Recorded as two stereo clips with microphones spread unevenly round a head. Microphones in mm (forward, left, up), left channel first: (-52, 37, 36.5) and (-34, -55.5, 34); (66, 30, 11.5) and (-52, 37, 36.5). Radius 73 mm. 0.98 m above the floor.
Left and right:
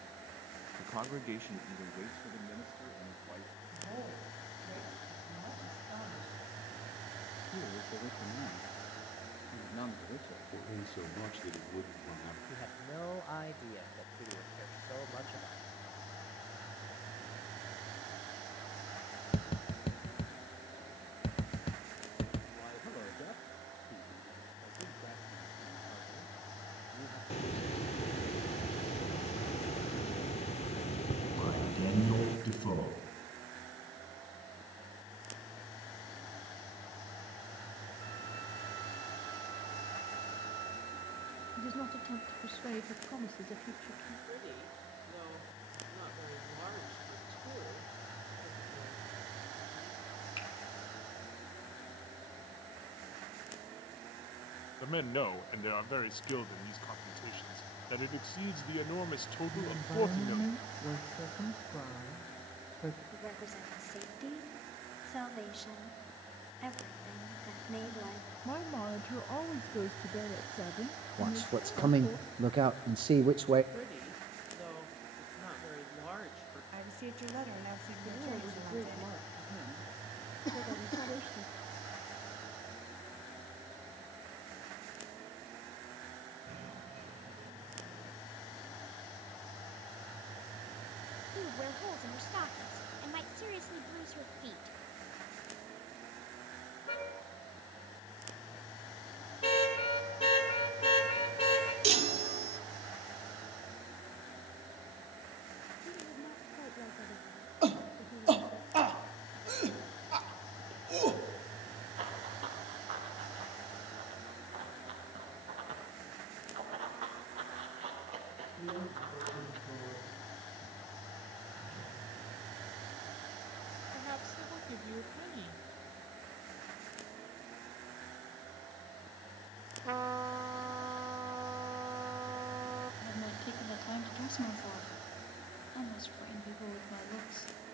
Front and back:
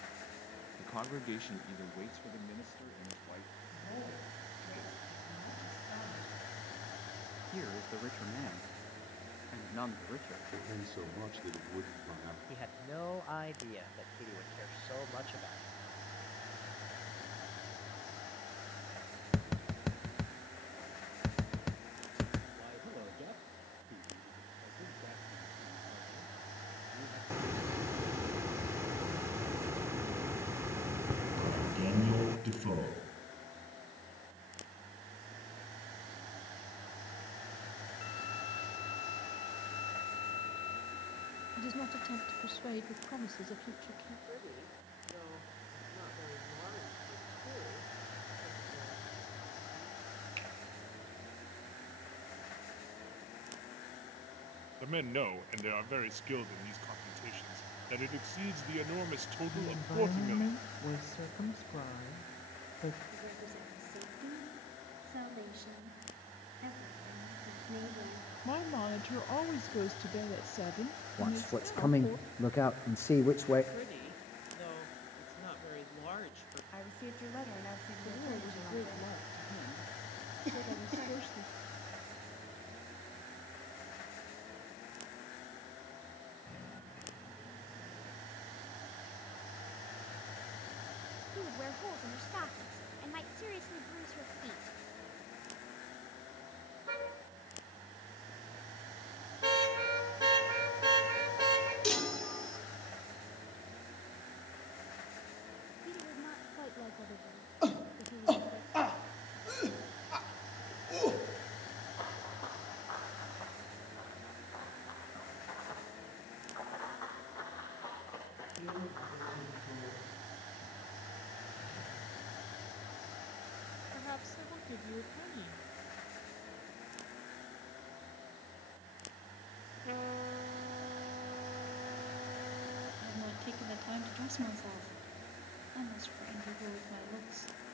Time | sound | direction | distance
0.8 | a man speaking | 85° right | 0.5 m
3.7 | a woman speaking | 25° right | 6 m
7.5 | a man speaking | 65° left | 1.1 m
10.5 | a man speaking | 125° left | 2 m
12.5 | a man speaking | 50° left | 0.6 m
19.3 | tapping | 80° left | 0.5 m
22.6 | a man speaking | 140° left | 1.0 m
27.3 | a hiss | 110° left | 1.3 m
31.4 | a man speaking | 140° left | 8 m
38.0 | a violin | 35° left | 2.5 m
41.6 | a woman speaking | 25° left | 1.2 m
44.3 | a woman speaking | 115° right | 2.5 m
50.4 | a finger snap | 130° left | 3 m
54.8 | a man speaking | 140° left | 0.5 m
59.5 | a woman speaking | 20° left | 1.2 m
63.1 | a woman speaking | 170° right | 3.5 m
68.5 | a woman speaking | 25° left | 0.6 m
71.2 | a man speaking | 65° right | 0.6 m
73.7 | a woman speaking | 10° left | 1.4 m
76.7 | a woman speaking | 80° right | 1.7 m
78.0 | a woman speaking | 5° right | 1.8 m
80.5 | a cough | 150° left | 2.5 m
86.5 | knocking | 85° right | 3.5 m
91.3 | a woman speaking | 80° right | 0.7 m
96.9 | a car horn | 120° left | 7.5 m
101.8 | a chime | 90° right | 1.8 m
105.8 | a woman speaking | 45° left | 0.7 m
107.6 | a shout | 90° right | 2 m
112.0 | running footsteps | 70° right | 9.5 m
118.6 | a drawer | 20° left | 8 m
123.9 | a woman speaking | 50° right | 1.2 m
129.8 | a trumpet | 135° right | 1.4 m
133.0 | a woman speaking | 135° left | 1.9 m